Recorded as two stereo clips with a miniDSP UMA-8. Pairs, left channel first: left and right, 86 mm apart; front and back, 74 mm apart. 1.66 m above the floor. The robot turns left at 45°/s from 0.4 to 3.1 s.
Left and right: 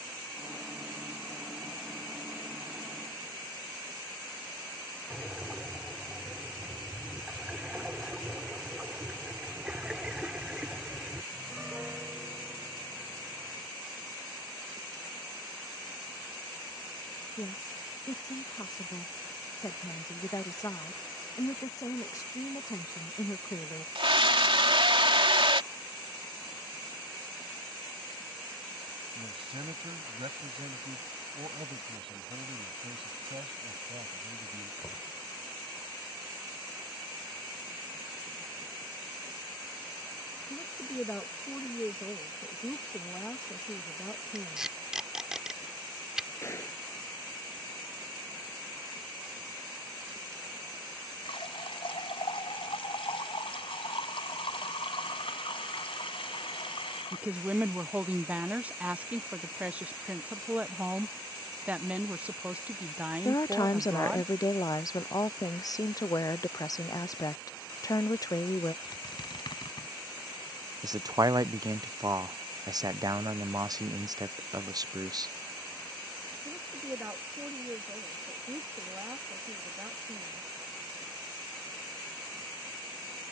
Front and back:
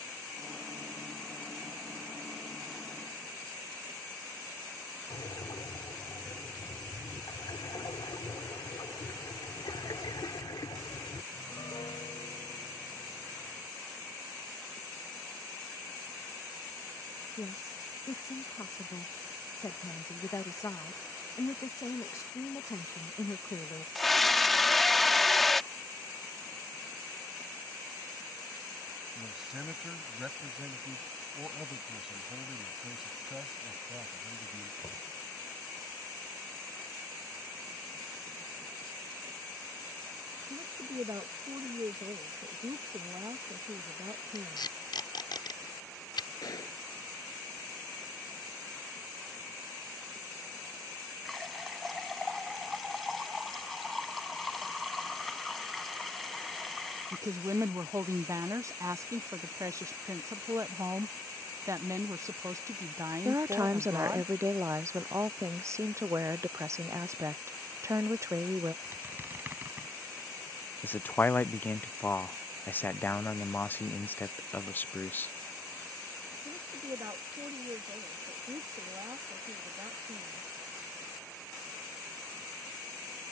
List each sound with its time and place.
5.1 s breathing: 10° right
11.3 s a piano: 15° right
17.4 s a woman speaking: 45° left
23.9 s a scream: 85° right
29.1 s a man speaking: 95° right
34.8 s knocking: 35° left
40.5 s a woman speaking: 165° left
44.4 s tape being pulled: 5° right
46.4 s a gunshot: 30° left
51.2 s a running tap: 90° left
57.1 s a woman speaking: 160° right
63.2 s a woman speaking: 135° left
68.8 s a squeak: 120° left
70.8 s a man speaking: 60° right
76.5 s a woman speaking: 150° right